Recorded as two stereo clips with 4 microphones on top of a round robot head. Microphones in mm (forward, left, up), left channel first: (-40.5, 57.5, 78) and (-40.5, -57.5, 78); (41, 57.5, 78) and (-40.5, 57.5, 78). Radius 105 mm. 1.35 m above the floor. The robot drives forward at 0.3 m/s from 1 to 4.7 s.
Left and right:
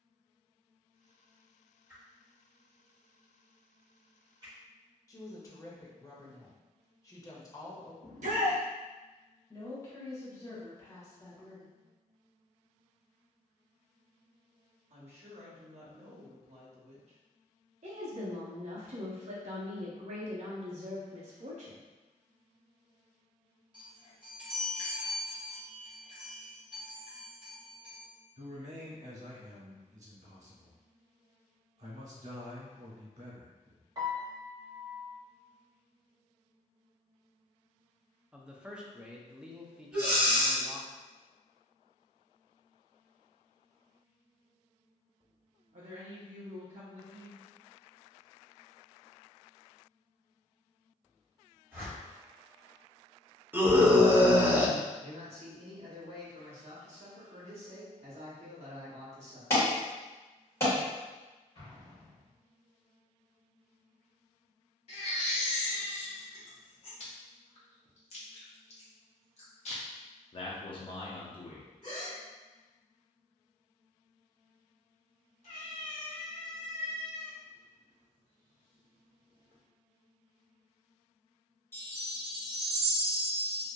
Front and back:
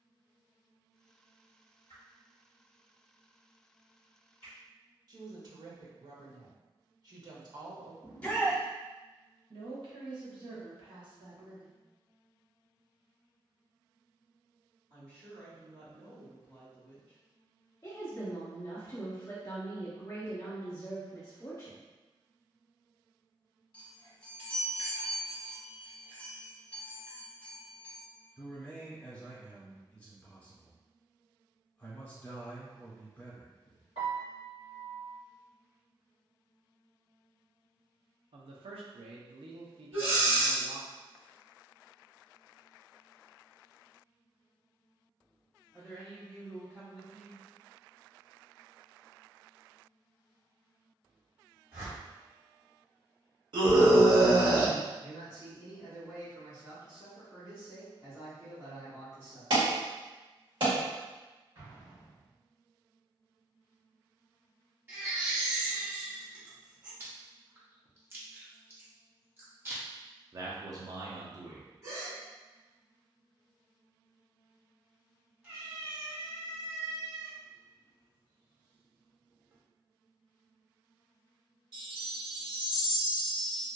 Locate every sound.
1.9 s a whoosh: 15° right, 1.7 m; by 4.6 s 35° right, 1.2 m
5.1 s a woman speaking: 150° left, 1.0 m
8.0 s a shout: 75° right, 0.8 m
9.5 s a woman speaking: 155° left, 1.1 m
14.9 s a woman speaking: 125° right, 0.9 m
17.8 s a woman speaking: 60° right, 0.7 m
23.7 s a chime: 35° right, 0.6 m
28.4 s a man speaking: 75° right, 1.0 m
34.0 s a piano: 145° right, 1.2 m
38.3 s a man speaking: 175° right, 0.5 m
39.9 s breathing: 165° right, 1.8 m
45.7 s a woman speaking: 105° right, 0.5 m
51.7 s a whoosh: 160° right, 1.4 m
53.5 s a scream: 160° right, 0.9 m
55.0 s a man speaking: 120° right, 0.9 m
59.5 s an alarm: 155° left, 1.6 m
61.5 s an explosion: 135° left, 1.4 m
64.9 s a baby crying: 120° left, 1.4 m
67.0 s chewing: 115° left, 0.8 m
70.3 s a man speaking: 135° left, 0.5 m
71.8 s a gasp: 135° left, 1.9 m
75.4 s a cat meowing: 120° left, 1.3 m
81.7 s a chime: 160° left, 1.7 m